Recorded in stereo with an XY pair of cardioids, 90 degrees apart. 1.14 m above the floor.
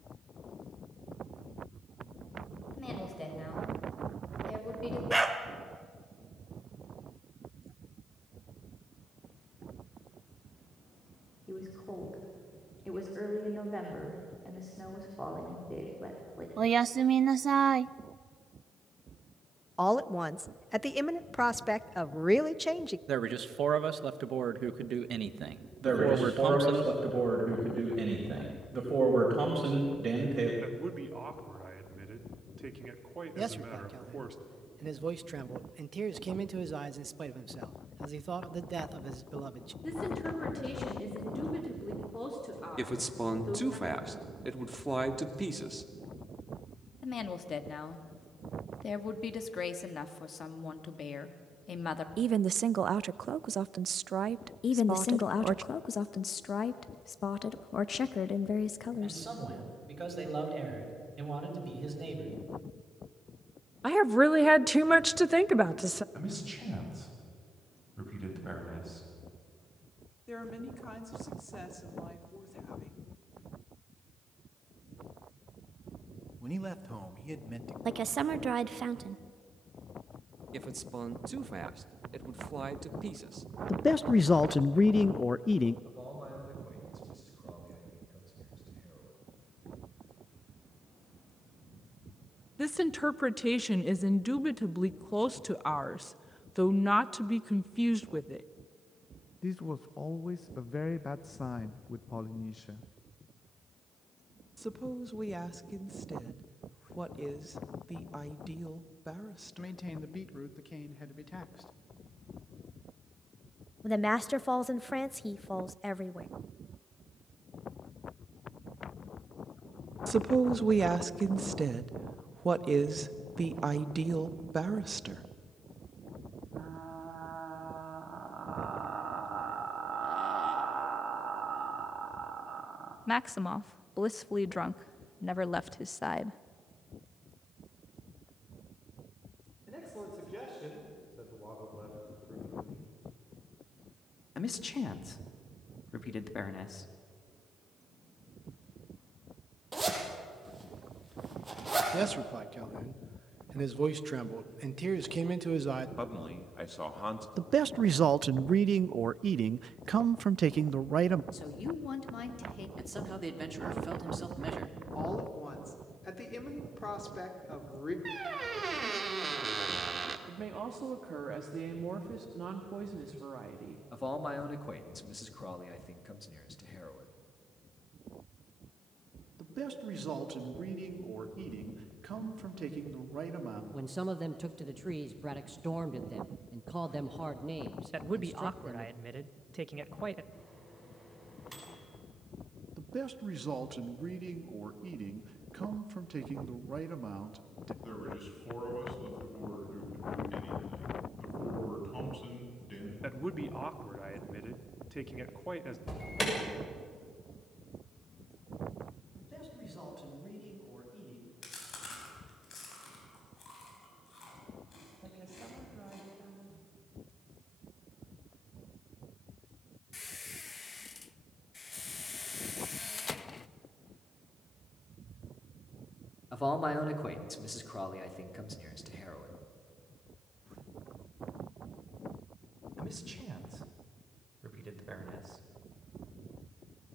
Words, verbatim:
Man was dead now. There would be the... It was cold. It was early in November, and the snow was falling in big, wet flakes. Oyasumi nasai. All at once, at the imminent prospect of really changing. There were just four of us left aboard who could do anything. There were just four of us left aboard who could do anything. The four were Thompson, Dan Taylor. It would be awkward, I admitted, taking it quite yes, as a matter of course. And his voice trembled, and tears came into his eyes in spite of himself, as he thought of the death of his beloved. This interpretation is indubitably close to ours. If it spun too fast, it would fly to pieces. The man was dead now. There would be disgrace enough for someone to bear. A mother. Even the single outer cloak was often striped. Even the single outer cloak was often striped, spotted, or checkered in various colors. And some went because they loved Eric and wanted to be his neighbor. I have really had too much to think about to say. A mischance, repeated the Baroness. There are many kinds of success in life worth having. When he left home, he had meant to... Like a summer-dried fountain. If it spun too fast, it would fly to pieces. The best result in reading or eating... Of all my own acquaintance, Missus Cromie, I think comes nearest to heroin. This interpretation is indubitably close to ours, though not to be confused with it. This was always a very bad sign with Polynesia. Suppose we ask instead, what is the ideal barrister? To maintain the beetroot, the cane had to be taxed. When the master falls in France, he falls everywhere. Suppose we ask instead, what is the ideal barrister? Maximoff, blissfully drunk, never left his side. An excellent suggestion, said the Woggle-Bleg approvingly. A mischance, repeated the Baroness. Yes, replied Calhoun, and his voice trembled, and tears came into his eyes. Suddenly, I saw Hans. The best results in reading or eating come from taking the right amount. So you want mine to take? And somehow the adventurer felt himself measured. All at once, at the imminent prospect of re- It may also occur as the amorphous, non-poisonous variety. Of all my own acquaintance, Missus Crawley, I think, comes nearest to heroin. The best results in reading or eating come from taking the right amount. When some of them took to the trees, Braddock stormed at them and called them hard names. That would be awkward, I admitted, taking it quite a... The best results in reading or eating come from taking the right amount. There were just four of us left aboard who could do anything. The four were Thompson, Dan... That would be awkward, I admitted, taking it quite as... Results in reading or eating. Like a summer drive. Of all my own acquaintance, Missus Crawley, I think, comes nearest to heroin. A mischance, repeated the Baroness.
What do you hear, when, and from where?
2.7 s a woman speaking: 25° left, 5 m
5.1 s a dog barking: 10° right, 2 m
11.5 s a woman speaking: 10° left, 4 m
16.6 s a woman speaking: 55° right, 0.6 m
19.8 s a woman speaking: 5° left, 0.8 m
23.1 s a man speaking: 65° right, 1.2 m
25.8 s a man speaking: 40° right, 4.5 m
30.6 s a man speaking: 30° right, 3 m
33.4 s a man speaking: 45° right, 1.0 m
39.8 s a woman speaking: 20° left, 4 m
42.8 s a man speaking: 10° right, 2.5 m
47.0 s a woman speaking: 55° left, 1.7 m
52.2 s a woman speaking: 60° right, 0.6 m
54.6 s a woman speaking: 55° left, 0.9 m
59.0 s a man speaking: 35° right, 7 m
63.8 s a woman speaking: 5° right, 0.7 m
66.1 s a man speaking: straight ahead, 8 m
70.3 s a woman speaking: 25° left, 3.5 m
76.4 s a man speaking: 5° right, 1.5 m
77.8 s a woman speaking: 55° right, 1.1 m
80.5 s a man speaking: 40° right, 1.3 m
83.7 s a man speaking: 30° left, 0.5 m
85.8 s a man speaking: straight ahead, 4.5 m
92.6 s a woman speaking: 5° left, 0.7 m
99.4 s a man speaking: 30° left, 0.6 m
104.6 s a woman speaking: 5° right, 1.4 m
109.6 s a man speaking: 25° left, 1.5 m
113.8 s a woman speaking: 10° left, 0.6 m
120.1 s a woman speaking: 35° right, 1.2 m
126.5 s frying: 50° right, 3 m
133.1 s a woman speaking: 25° left, 0.5 m
139.7 s a man speaking: 10° left, 4.5 m
144.3 s a man speaking: 50° left, 2.0 m
149.7 s a zipper: 10° right, 6 m
151.9 s a man speaking: 40° right, 1.6 m
156.0 s a man speaking: 15° left, 1.9 m
157.4 s a man speaking: 60° right, 0.5 m
161.3 s a woman speaking: 70° left, 2.5 m
162.8 s a man speaking: 25° right, 3 m
164.9 s a woman speaking: 30° left, 4 m
168.1 s a squeak: 35° right, 2 m
170.3 s a woman speaking: 50° right, 2 m
173.9 s a man speaking: 25° left, 2.5 m
179.4 s a man speaking: 60° right, 3 m
183.7 s a man speaking: 15° right, 1.0 m
187.9 s a man speaking: 30° right, 1.1 m
190.3 s a microwave: 10° left, 7 m
192.8 s a man speaking: 40° right, 1.6 m
197.8 s a man speaking: 25° left, 7 m
203.0 s a man speaking: 10° right, 2 m
205.9 s an alarm: 25° left, 7 m
209.2 s a man speaking: 10° left, 9.5 m
211.4 s chewing: 55° left, 8 m
215.0 s a woman speaking: 25° right, 6 m
219.9 s a squeak: 35° left, 0.8 m
226.3 s a man speaking: 25° left, 3 m
232.8 s a man speaking: 30° right, 4.5 m